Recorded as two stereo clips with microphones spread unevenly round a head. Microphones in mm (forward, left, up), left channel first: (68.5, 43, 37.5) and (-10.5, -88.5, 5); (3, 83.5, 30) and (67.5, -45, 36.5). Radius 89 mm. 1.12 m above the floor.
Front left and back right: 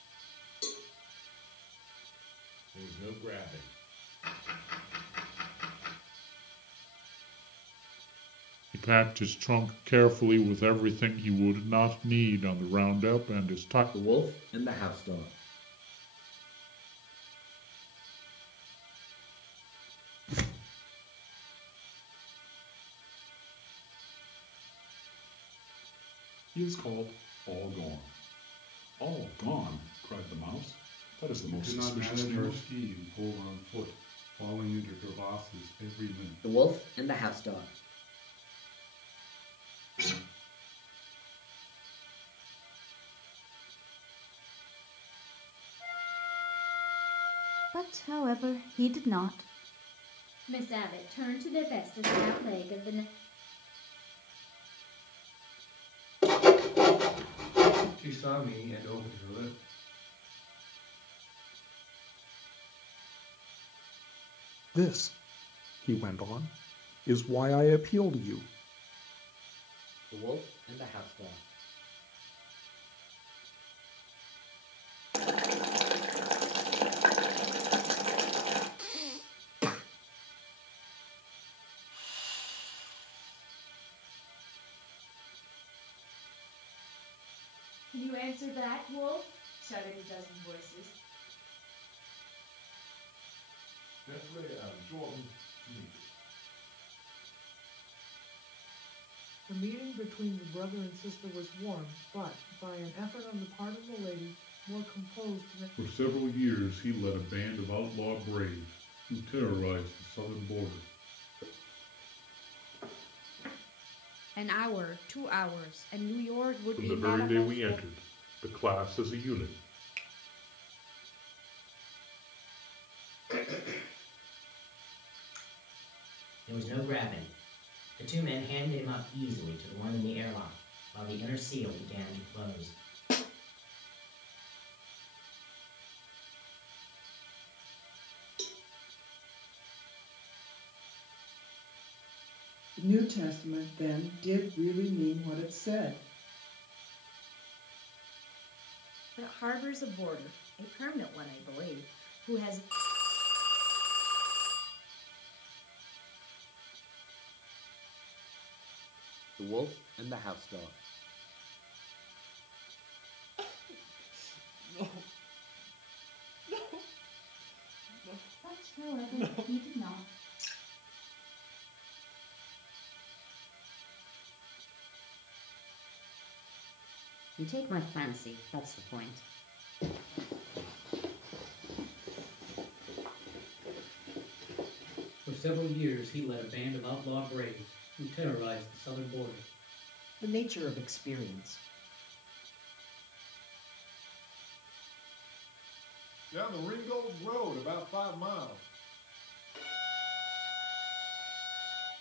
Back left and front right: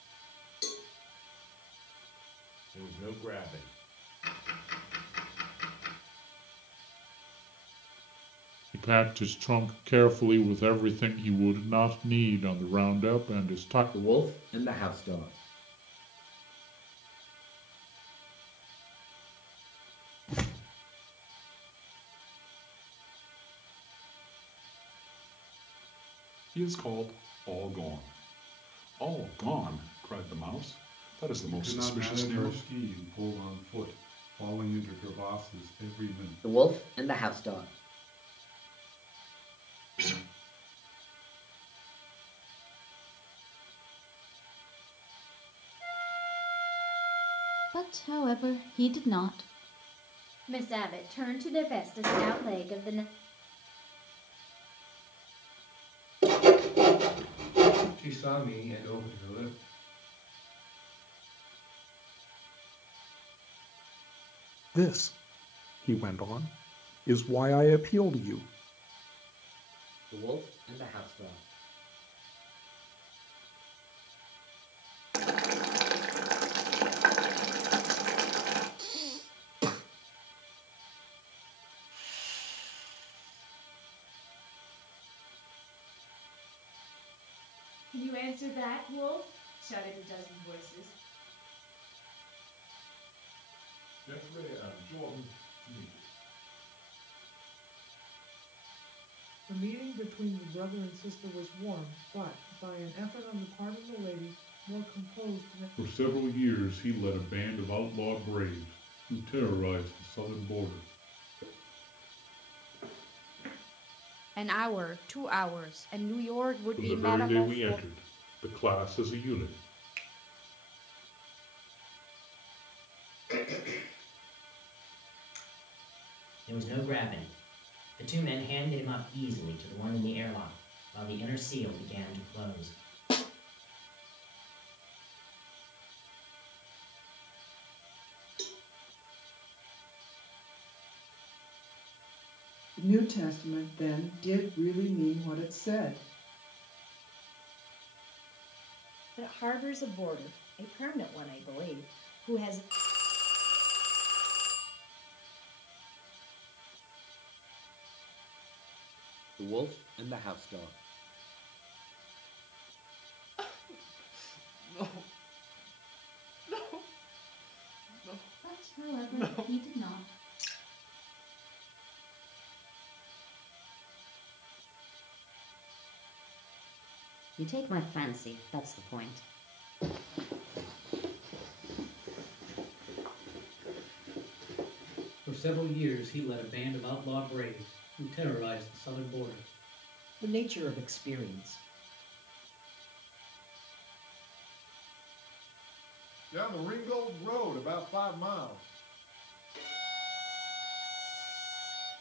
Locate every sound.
0.6 s a cowbell: 120° left, 2 m
2.7 s a man speaking: 165° right, 2.5 m
4.2 s ticking: 130° left, 2 m
8.7 s a man speaking: 110° right, 0.6 m
13.9 s a man speaking: 100° left, 1.1 m
20.3 s tearing paper: 155° right, 0.7 m
26.6 s a man speaking: 25° left, 1.8 m
31.5 s a man speaking: 100° right, 4 m
36.4 s a man speaking: 35° left, 1.7 m
40.0 s a guitar: 50° right, 4.5 m
45.8 s a flute: 125° left, 4.5 m
47.7 s a woman speaking: 175° left, 0.7 m
50.5 s a woman speaking: 30° left, 1.4 m
52.0 s a gunshot: 140° right, 0.9 m
56.2 s sawing: 30° right, 3 m
58.0 s a man speaking: 100° left, 4 m
64.8 s a man speaking: 130° left, 0.5 m
70.1 s a man speaking: 85° right, 5.5 m
75.1 s boiling: 75° right, 1.3 m
78.8 s breathing: 75° right, 0.7 m
81.9 s sawing: 65° right, 6 m
87.9 s a woman speaking: 115° left, 7 m
94.1 s a man speaking: 135° left, 6.5 m
99.5 s a woman speaking: 45° right, 3.5 m
105.8 s a man speaking: 95° left, 1.2 m
111.4 s footsteps: 45° right, 6.5 m; by 113.6 s 50° right, 5 m
114.4 s a woman speaking: 25° left, 0.9 m
116.8 s a man speaking: 160° left, 1.5 m
120.0 s a finger snap: 90° right, 1.3 m
123.3 s throat clearing: 125° left, 6 m
126.5 s a man speaking: 100° left, 5 m
133.1 s a snare drum: 70° left, 0.9 m
138.4 s a cowbell: 80° right, 1.2 m
142.8 s a woman speaking: 175° left, 2 m
149.2 s a woman speaking: 75° left, 1.3 m
152.7 s a phone ringing: 140° left, 1.5 m
159.4 s a man speaking: 95° right, 0.8 m
163.4 s crying: 160° right, 0.9 m
168.4 s a woman speaking: 130° left, 6 m
170.4 s dripping: 130° left, 5 m
177.4 s a woman speaking: 105° left, 1.0 m
179.8 s running footsteps: 35° left, 2.0 m; by 185.1 s 85° right, 6.5 m
185.3 s a man speaking: 105° left, 4 m
190.2 s a man speaking: 15° right, 1.8 m
196.3 s a man speaking: 110° left, 1.9 m
199.5 s a violin: 140° left, 6.5 m